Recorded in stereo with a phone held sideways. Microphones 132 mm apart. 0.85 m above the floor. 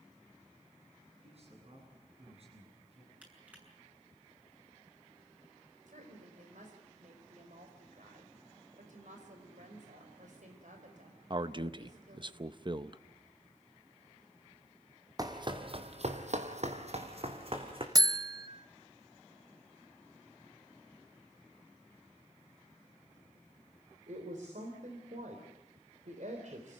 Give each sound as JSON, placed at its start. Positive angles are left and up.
{"t": 1.2, "sound": "a man speaking", "side_deg": -50, "distance_m": 9.5}
{"t": 3.2, "sound": "crushing", "side_deg": -10, "distance_m": 6.5}
{"t": 5.9, "sound": "a woman speaking", "side_deg": -75, "distance_m": 4.5}
{"t": 11.3, "sound": "a man speaking", "side_deg": -40, "distance_m": 0.7}
{"t": 15.2, "sound": "running footsteps", "side_deg": -30, "distance_m": 2.0}
{"t": 17.9, "sound": "a buzzer", "side_deg": -30, "distance_m": 0.8}
{"t": 24.1, "sound": "a woman speaking", "side_deg": -75, "distance_m": 3.0}